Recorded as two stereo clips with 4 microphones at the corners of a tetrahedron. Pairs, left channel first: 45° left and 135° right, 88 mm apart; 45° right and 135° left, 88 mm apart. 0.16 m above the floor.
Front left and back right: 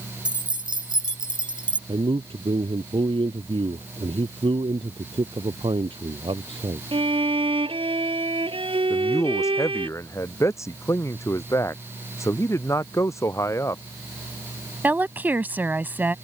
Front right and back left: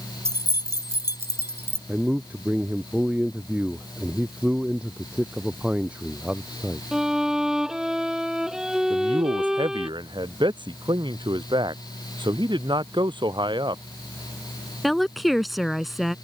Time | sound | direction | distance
0.2 | keys jangling | 165° right | ?
1.9 | a man speaking | 150° right | ?
6.9 | a violin | 140° right | ?
8.9 | a man speaking | 105° left | ?
14.8 | a woman speaking | 135° right | ?